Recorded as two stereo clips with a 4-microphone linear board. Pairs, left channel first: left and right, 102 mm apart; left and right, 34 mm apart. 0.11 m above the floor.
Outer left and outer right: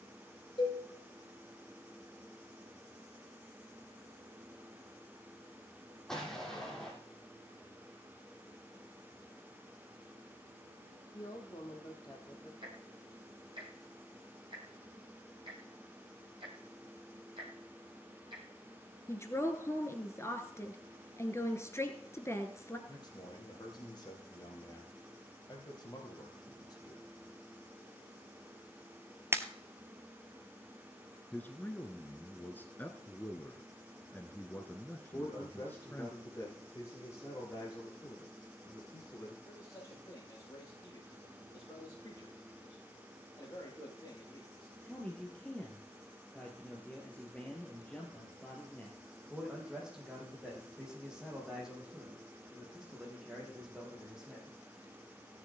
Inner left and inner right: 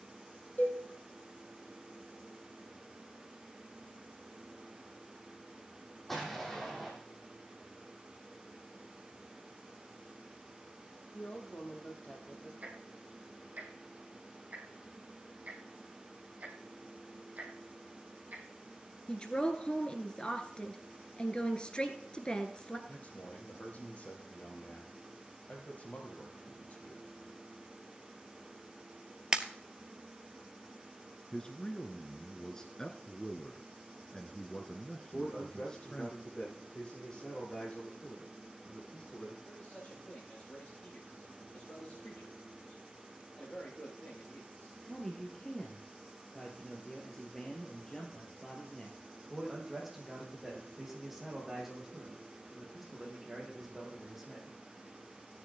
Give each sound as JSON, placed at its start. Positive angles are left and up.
{"t": 0.6, "sound": "a cowbell", "side_deg": 45, "distance_m": 4.0}
{"t": 6.1, "sound": "an explosion", "side_deg": 5, "distance_m": 3.5}
{"t": 11.1, "sound": "a woman speaking", "side_deg": 40, "distance_m": 3.0}
{"t": 12.6, "sound": "ticking", "side_deg": -45, "distance_m": 2.5}
{"t": 19.1, "sound": "a woman speaking", "side_deg": 25, "distance_m": 1.5}
{"t": 22.9, "sound": "a man speaking", "side_deg": 40, "distance_m": 4.0}
{"t": 29.3, "sound": "a pop", "side_deg": -25, "distance_m": 0.8}
{"t": 31.3, "sound": "a man speaking", "side_deg": 20, "distance_m": 1.1}
{"t": 35.1, "sound": "a man speaking", "side_deg": 25, "distance_m": 7.5}
{"t": 39.5, "sound": "a man speaking", "side_deg": 30, "distance_m": 8.5}
{"t": 44.8, "sound": "a man speaking", "side_deg": 15, "distance_m": 1.7}
{"t": 49.3, "sound": "a man speaking", "side_deg": -5, "distance_m": 5.5}